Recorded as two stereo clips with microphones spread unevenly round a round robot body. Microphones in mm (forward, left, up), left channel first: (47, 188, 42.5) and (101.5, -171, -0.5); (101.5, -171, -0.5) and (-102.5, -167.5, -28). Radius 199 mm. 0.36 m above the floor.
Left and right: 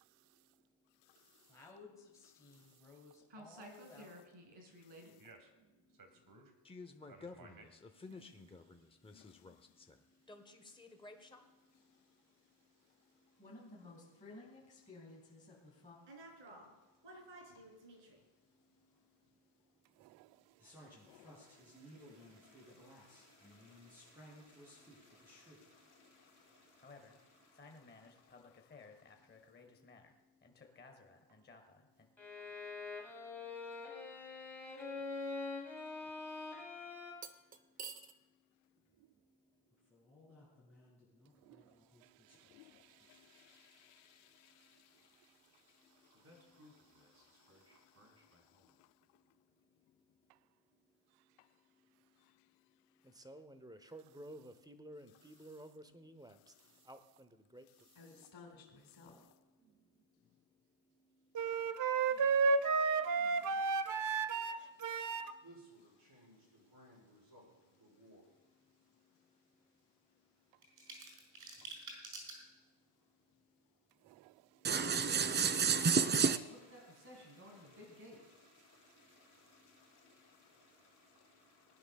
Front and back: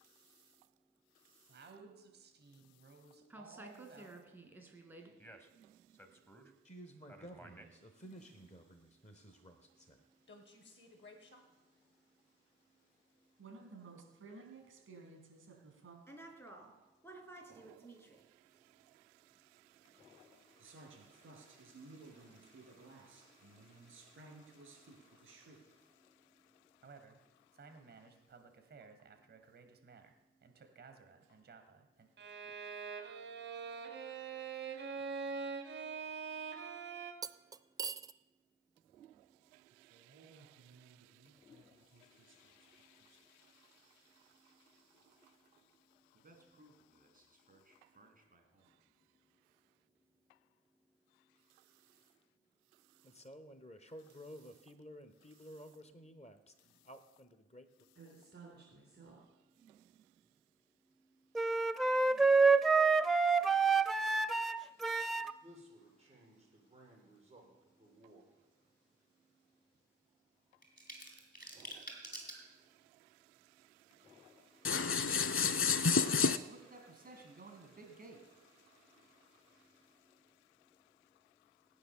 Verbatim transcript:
Clouds of steam rose. How psychotherapy is related. Yes, said Scrooge. She is my governess, a finishing governess, Missus Rust said. Don't you see the grape shop? One of the most thrilling experiences of the fall. And after all, what have I to do with Dmitri? The sergeant thrust his needle ring through the glass and sprang to his feet with a shriek. However, Simon managed public affairs after a courageous manner, and took Gazara and Joppa and... The best proof of this is furnished by home. And so, under a short grove of feebler and feebler over-swinging lamps, out under the great... I was astonished myself. This would have changed the grand result of the war. Look at that procession going to the big gate.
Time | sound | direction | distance
1.5 | a woman speaking | 175° right | 2.0 m
3.3 | a woman speaking | 100° right | 4 m
5.2 | a man speaking | 85° right | 2.5 m
6.7 | a man speaking | 25° left | 0.9 m
10.3 | a woman speaking | 20° left | 1.8 m
13.4 | a woman speaking | 175° left | 3.5 m
16.1 | a woman speaking | 80° right | 4.5 m
20.6 | a man speaking | 165° right | 5.5 m
26.8 | a man speaking | 165° left | 1.8 m
32.2 | a violin | 175° right | 1.9 m
37.2 | cutlery clinking | 125° right | 0.5 m
39.7 | a man speaking | 170° right | 6 m
46.1 | a man speaking | 135° right | 4 m
53.0 | a man speaking | 30° right | 0.9 m
58.0 | a woman speaking | 125° left | 3.5 m
61.4 | a flute | 95° right | 0.7 m
65.4 | a man speaking | 120° right | 9.5 m
70.6 | a crack | 45° right | 4.5 m
74.7 | scissors | 15° right | 0.7 m
76.5 | a man speaking | 140° right | 3 m